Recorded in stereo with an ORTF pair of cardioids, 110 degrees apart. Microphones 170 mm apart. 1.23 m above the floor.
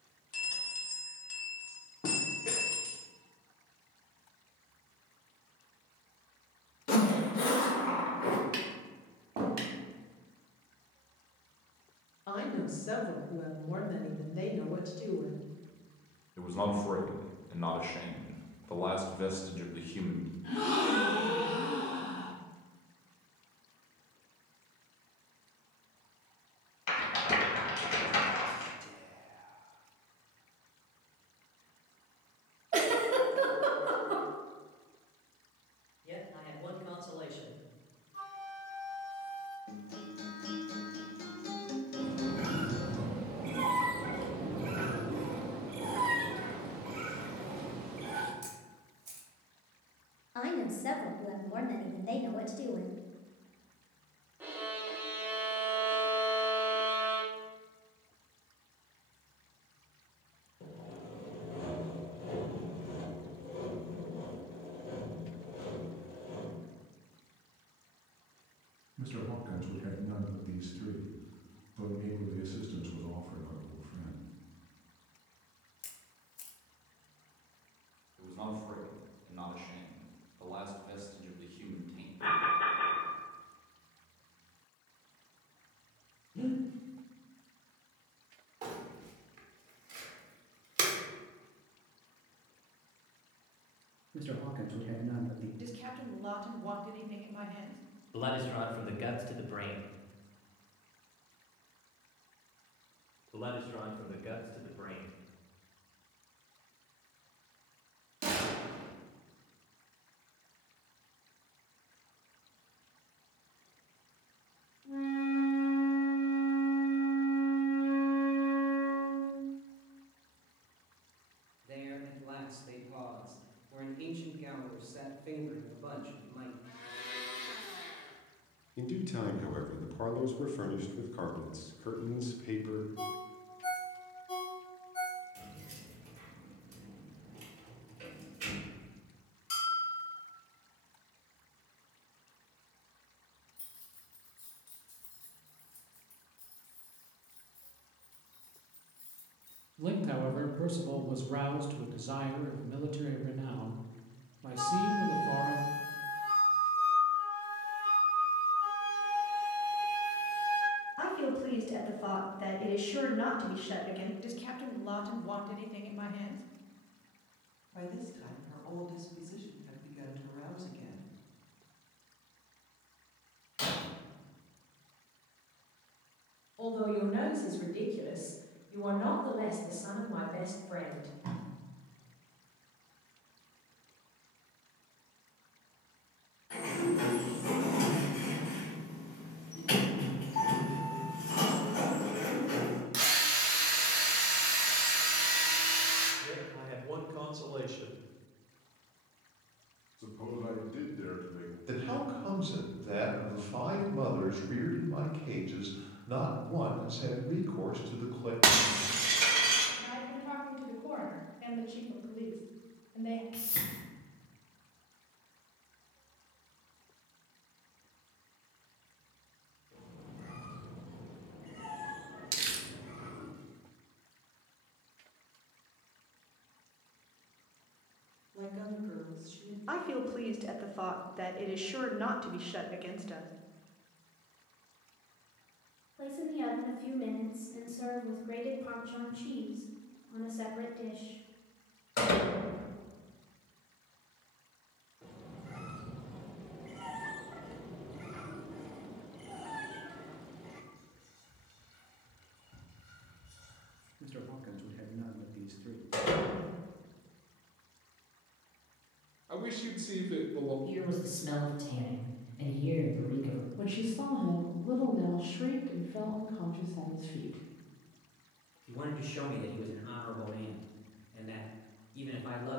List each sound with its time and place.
0.3 s a bell: 55° left, 0.7 m
6.9 s a zipper: 60° left, 1.0 m
8.5 s tapping: 65° right, 1.0 m
12.3 s a woman speaking: 55° left, 0.8 m
16.4 s a man speaking: 15° left, 0.7 m
20.4 s a gasp: 55° left, 1.1 m
26.9 s a rattle: 70° left, 1.5 m
28.8 s whispering: 50° right, 1.1 m
32.7 s a giggle: 45° right, 0.7 m
36.0 s a man speaking: 65° left, 1.1 m
38.1 s a flute: 70° left, 1.3 m
39.7 s a guitar: 65° left, 0.7 m
42.0 s a squeak: 60° right, 0.6 m
48.4 s a camera shutter: 40° right, 1.0 m
50.4 s a woman speaking: 55° left, 0.6 m
54.4 s a violin: 10° right, 0.5 m
60.6 s sawing: 65° left, 1.0 m
69.0 s a man speaking: 50° right, 1.2 m
75.8 s a camera shutter: 50° left, 0.6 m
78.2 s a man speaking: 60° right, 1.0 m
82.2 s an alarm: 70° left, 1.1 m
86.3 s breathing: 60° left, 1.4 m
88.6 s crumpling: 50° right, 0.9 m
94.1 s a man speaking: 50° right, 0.6 m
95.6 s a woman speaking: 40° right, 0.6 m
98.1 s a man speaking: 50° left, 0.7 m
103.3 s a man speaking: 15° left, 0.6 m
108.2 s a gunshot: 60° right, 0.7 m
114.8 s a flute: 65° left, 1.0 m
121.6 s a man speaking: 55° right, 0.9 m
126.6 s a blender: 55° left, 0.9 m
128.8 s a man speaking: 50° left, 0.5 m
133.0 s a ringtone: 35° left, 0.8 m
135.3 s keys jangling: 45° right, 0.9 m
139.5 s a bell: 65° left, 0.9 m
143.6 s keys jangling: 65° left, 1.4 m
149.8 s a man speaking: 65° right, 0.5 m
154.6 s a flute: 55° left, 1.2 m
161.0 s a woman speaking: 45° left, 1.0 m
164.2 s a woman speaking: 40° left, 0.5 m
167.7 s a woman speaking: 50° left, 1.1 m
173.6 s breaking glass: 65° left, 1.5 m
176.6 s a man speaking: 65° left, 1.3 m
180.9 s tape being pulled: 60° right, 1.1 m
186.5 s a sliding door: 65° left, 1.3 m
192.9 s a drill: 55° right, 1.0 m
196.2 s a man speaking: 20° right, 0.7 m
200.0 s a man speaking: 70° left, 0.7 m
201.7 s a man speaking: 35° right, 0.9 m
208.4 s breaking glass: 60° right, 0.8 m
209.8 s a woman speaking: 55° left, 1.0 m
213.3 s a whoosh: 60° left, 1.2 m
219.7 s a squeak: 70° left, 1.0 m
222.3 s crumpling: 60° right, 0.5 m
228.3 s a woman speaking: 40° right, 0.8 m
229.7 s a woman speaking: 5° right, 0.5 m
236.0 s a woman speaking: 30° left, 0.8 m
242.0 s a door slam: 65° left, 1.5 m
245.0 s a squeak: 5° right, 0.5 m
250.7 s whispering: 65° left, 1.2 m
254.0 s a man speaking: 60° right, 0.5 m
255.9 s a door slam: 60° left, 1.3 m
259.3 s a man speaking: 30° right, 0.7 m
260.6 s a man speaking: 65° left, 1.5 m
263.6 s a woman speaking: 45° left, 0.5 m
268.7 s a man speaking: 70° left, 1.3 m